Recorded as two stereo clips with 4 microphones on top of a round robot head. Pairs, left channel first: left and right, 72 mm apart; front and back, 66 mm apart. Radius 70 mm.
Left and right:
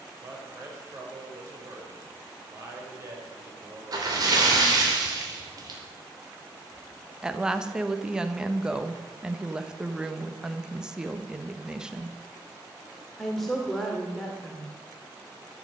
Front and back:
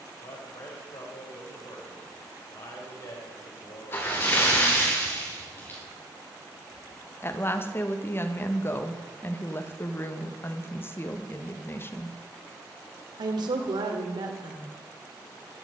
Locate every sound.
0.2 s a man speaking: 35° right, 3.5 m
3.9 s a splash: 60° right, 3.5 m
7.2 s a woman speaking: 15° right, 1.2 m
13.2 s a woman speaking: straight behind, 2 m